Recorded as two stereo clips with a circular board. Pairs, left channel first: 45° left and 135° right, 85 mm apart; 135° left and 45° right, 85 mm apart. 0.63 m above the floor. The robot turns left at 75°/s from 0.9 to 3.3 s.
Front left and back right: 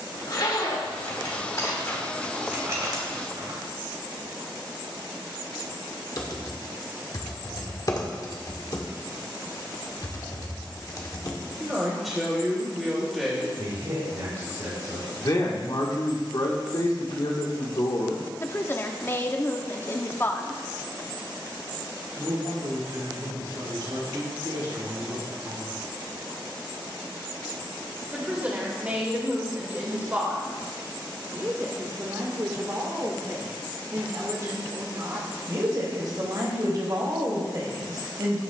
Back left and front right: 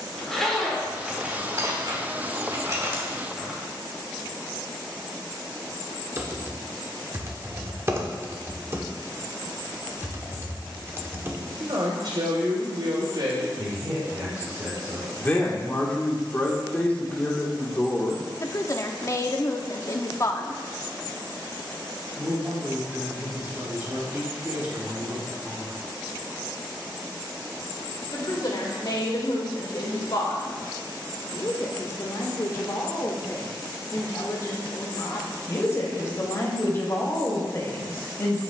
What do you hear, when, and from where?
0.1 s a zipper: 50° left, 2 m; by 3.6 s 130° right, 2 m
6.2 s typing on a keyboard: 10° left, 1.2 m
11.5 s a man speaking: 50° right, 3 m
13.6 s a man speaking: 115° right, 4 m
15.2 s a man speaking: 70° left, 1.6 m
18.4 s a woman speaking: 100° left, 0.8 m
22.2 s a man speaking: 110° right, 4 m
28.1 s a woman speaking: 155° left, 2.5 m
31.3 s a woman speaking: 175° left, 1.8 m
35.5 s a woman speaking: 170° right, 2.5 m